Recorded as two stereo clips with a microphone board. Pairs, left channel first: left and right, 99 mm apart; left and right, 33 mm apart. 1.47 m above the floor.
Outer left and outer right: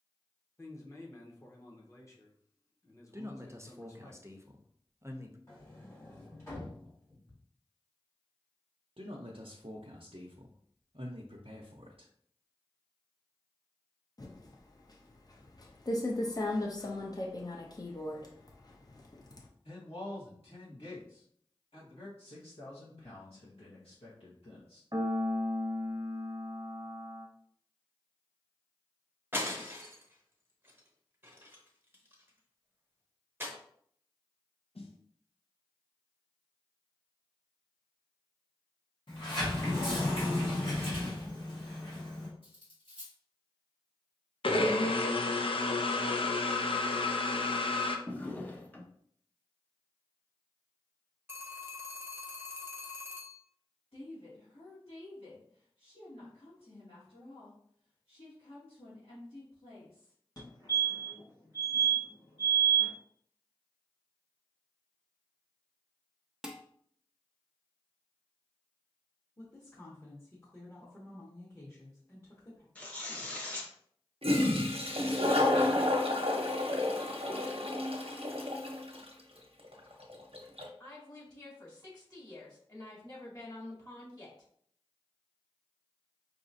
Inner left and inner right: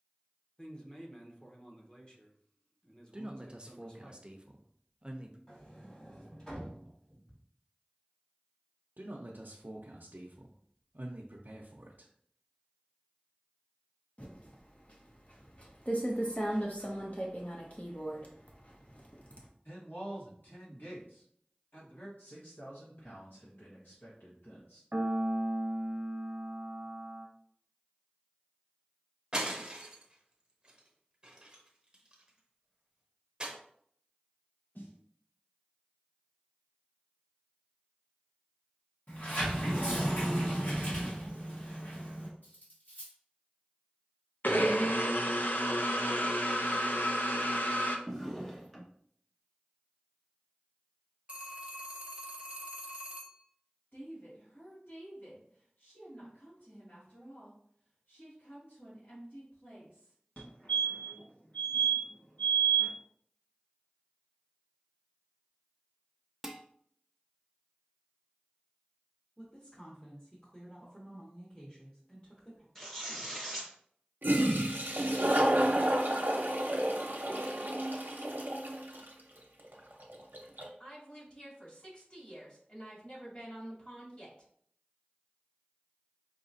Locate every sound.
0.6 s a man speaking: 30° left (ahead or behind), 1.0 m
3.1 s a man speaking: 30° right (ahead or behind), 0.6 m
5.5 s a sliding door: 30° left (ahead or behind), 1.9 m
7.3 s ticking: 55° left (ahead or behind), 1.9 m
9.0 s a man speaking: 75° right (ahead or behind), 0.6 m
14.2 s typing on a keyboard: 40° left (ahead or behind), 0.7 m
19.6 s a man speaking: 80° left, 2.5 m
22.2 s a man speaking: 75° left (ahead or behind), 1.3 m
24.9 s a piano: 45° right (ahead or behind), 0.7 m
29.3 s breaking glass: 20° right (ahead or behind), 0.8 m
34.8 s a snare drum: 80° left, 0.7 m
39.1 s a sliding door: 60° left (ahead or behind), 1.7 m
42.4 s cutlery clinking: 60° left (ahead or behind), 1.9 m
44.4 s a blender: 65° left (ahead or behind), 0.5 m
48.1 s a drawer: 15° left (ahead or behind), 0.7 m
51.3 s a phone ringing: 25° right (ahead or behind), 0.8 m
53.9 s a woman speaking: 75° left (ahead or behind), 2 m
60.4 s a fire alarm: 45° left (ahead or behind), 1.4 m
66.4 s dishes clattering: 5° right (ahead or behind), 0.5 m
69.4 s a woman speaking: 25° left (ahead or behind), 1.2 m
72.8 s tearing paper: 15° left (ahead or behind), 1.0 m
74.2 s a toilet flushing: 75° right (ahead or behind), 0.8 m
80.8 s a woman speaking: 40° left (ahead or behind), 2.0 m